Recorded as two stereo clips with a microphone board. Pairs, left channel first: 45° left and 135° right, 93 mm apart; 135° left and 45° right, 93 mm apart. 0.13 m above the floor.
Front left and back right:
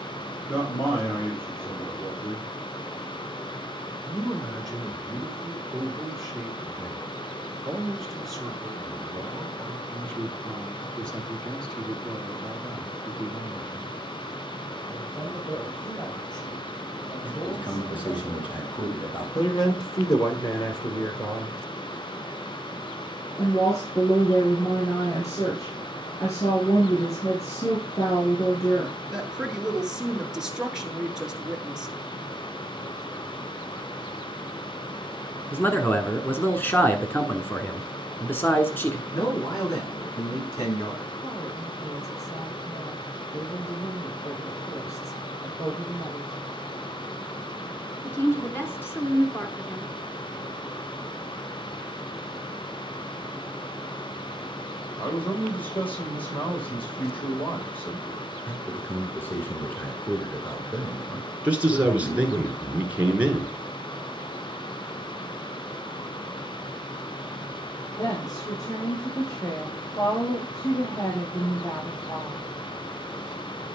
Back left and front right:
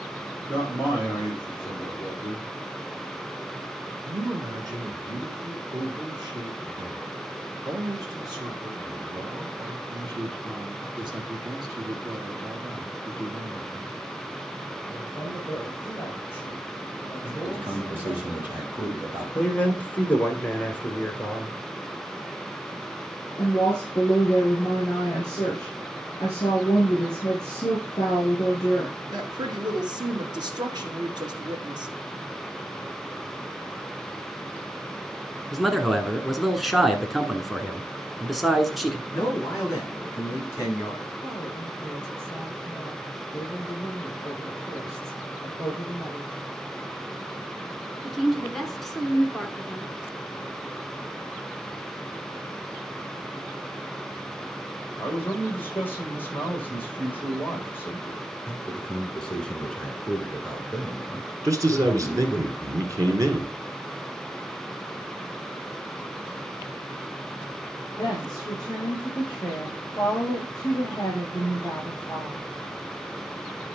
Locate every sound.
0.5 s a man speaking: 40° left, 3 m
4.0 s a man speaking: 40° right, 1.9 m
9.9 s a man speaking: 30° right, 2.5 m
14.9 s a man speaking: 75° left, 3 m
17.2 s a man speaking: 25° left, 4 m
19.4 s a man speaking: 65° left, 2 m
23.4 s a woman speaking: 90° left, 4 m
29.1 s a woman speaking: 55° right, 1.9 m
35.5 s a man speaking: 40° left, 1.1 m
39.1 s a man speaking: 80° left, 6 m
41.2 s a woman speaking: 90° left, 4 m
48.0 s a woman speaking: 50° left, 1.3 m
55.0 s a man speaking: 65° left, 5.5 m
58.5 s a man speaking: 70° left, 1.3 m
61.4 s a man speaking: 70° right, 1.5 m
68.0 s a woman speaking: 90° left, 6.5 m